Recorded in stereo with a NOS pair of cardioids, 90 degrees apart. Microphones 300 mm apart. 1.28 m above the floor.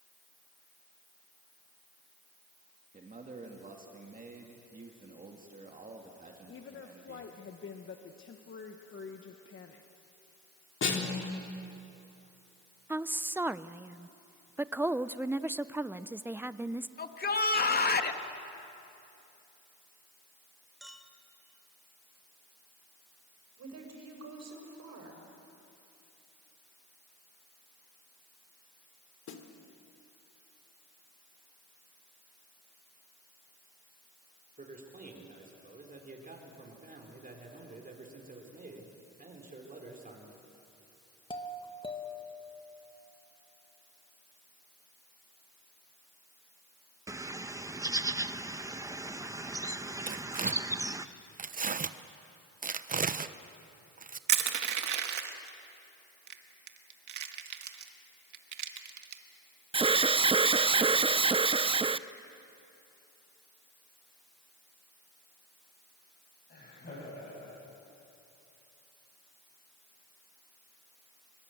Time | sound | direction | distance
2.9 | a man speaking | 25° right | 2.5 m
6.5 | a woman speaking | 45° left | 1.4 m
10.8 | a snare drum | 40° left | 3.5 m
12.9 | a woman speaking | 5° right | 0.6 m
17.0 | a shout | 30° left | 1.8 m
20.8 | a clink | straight ahead | 3 m
23.6 | a woman speaking | 60° right | 6 m
29.3 | a snare drum | 65° left | 2.5 m
34.6 | a man speaking | 25° right | 4.5 m
41.3 | a doorbell | 15° left | 1.9 m
47.1 | a bird | 10° right | 0.9 m
50.1 | tearing paper | 30° right | 0.8 m
54.3 | crushing | 65° right | 1.8 m
59.7 | an alarm | 20° right | 0.5 m
66.5 | laughter | 30° left | 10 m